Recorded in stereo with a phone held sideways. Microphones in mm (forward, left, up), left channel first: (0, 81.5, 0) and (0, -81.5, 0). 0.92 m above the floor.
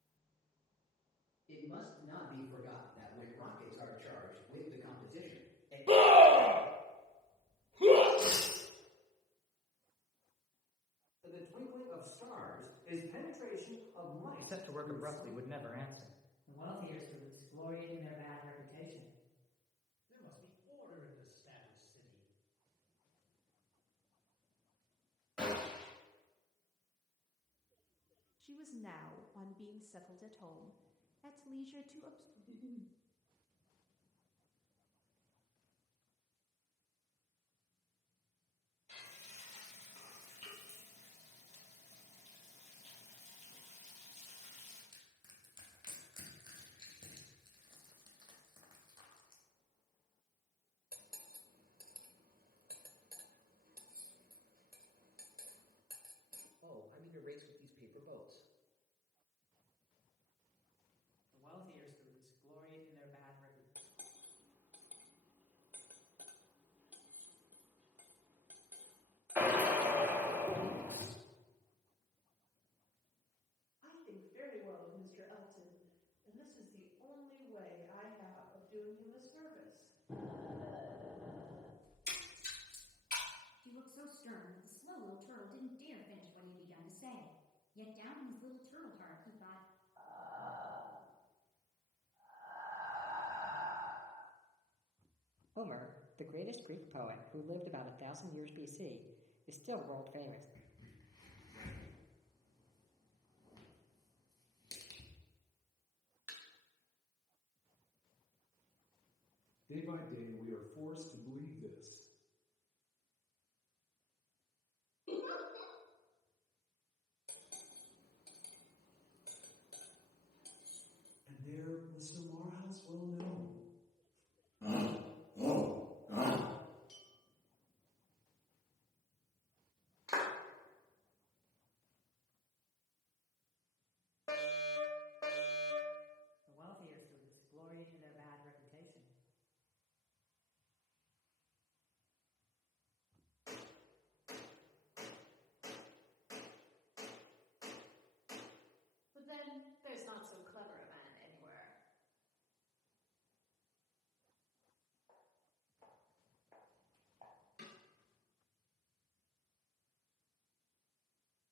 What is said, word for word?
It must not be forgotten that when rockets are charged with the composition, the twinkling of stars is penetration of light. Except to work abruptly would never answer. The wealthiest would exploit in their bad reputation. There must be order in this savage city. She was now, on being settled at home, at leisure to observe. Oh, I need to race with these paper boats. The wealthiest would exploit in their bad reputation. I think very well of Mister Elton, and this is the only way I have of doing him a service. He looked so stern that the slow little turtle didn't dare finish what he began to say. Yet down in his little turtle heart, he thought, uh, Homer, the greatest Greek poet who lived about a thousand years B C, is still world famous. Day by day, we are forced to believe this. There, Mister Morehouse will know. The wealthiest would exploit in their bad reputation. But then, there's not so clever a man anywhere.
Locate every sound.
1.5 s a man speaking: 45° left (ahead or behind), 1.8 m; by 5.8 s 20° left (ahead or behind), 4 m
5.9 s a scream: 40° right (ahead or behind), 1.2 m
8.1 s a dropped coin: 30° left (ahead or behind), 1.9 m
11.2 s a man speaking: 15° right (ahead or behind), 3.5 m
14.4 s a man speaking: 10° right (ahead or behind), 1.1 m
16.5 s a man speaking: 80° left, 1.9 m
20.1 s a man speaking: 75° left (ahead or behind), 2 m
25.4 s a gunshot: 5° left (ahead or behind), 2.5 m
28.4 s a woman speaking: centre (ahead or behind), 0.6 m
32.4 s a giggle: 10° left (ahead or behind), 1.3 m
38.9 s frying: 45° left (ahead or behind), 2.5 m
44.9 s crushing: 25° right (ahead or behind), 1.9 m
50.9 s cutlery clinking: 65° right (ahead or behind), 0.6 m
56.6 s a man speaking: 70° right (ahead or behind), 0.7 m
61.3 s a man speaking: centre (ahead or behind), 1.8 m
63.8 s cutlery clinking: 10° right (ahead or behind), 0.8 m
69.4 s a drill: 10° right (ahead or behind), 1.0 m
73.8 s a woman speaking: 50° left (ahead or behind), 3 m
80.1 s an explosion: 5° right (ahead or behind), 0.9 m
81.8 s a splash: 75° left (ahead or behind), 2 m
83.6 s a woman speaking: 65° left (ahead or behind), 1.6 m
90.0 s breathing: 20° right (ahead or behind), 1.1 m
95.6 s a man speaking: 45° right (ahead or behind), 0.6 m
100.5 s a crack: 25° left (ahead or behind), 1.5 m
106.3 s a thud: 10° right (ahead or behind), 1.3 m
109.7 s a man speaking: 45° left (ahead or behind), 0.9 m
115.1 s a giggle: 50° left (ahead or behind), 1.2 m
117.3 s cutlery clinking: 75° left (ahead or behind), 1.1 m
121.3 s a woman speaking: 15° right (ahead or behind), 3.5 m
123.2 s a snare drum: 30° right (ahead or behind), 1.1 m
124.6 s a shout: 20° left (ahead or behind), 2 m
126.9 s a bell: 5° left (ahead or behind), 3.5 m
130.1 s a clap: 20° right (ahead or behind), 1.7 m
134.3 s a fire alarm: 20° left (ahead or behind), 1.6 m
136.5 s a man speaking: 15° left (ahead or behind), 1.5 m
143.5 s a gunshot: 20° left (ahead or behind), 1.6 m
149.2 s a woman speaking: 20° right (ahead or behind), 2 m
155.1 s footsteps: 35° left (ahead or behind), 1.7 m; by 157.3 s 45° right (ahead or behind), 1.3 m
157.6 s a snare drum: 90° left, 2.5 m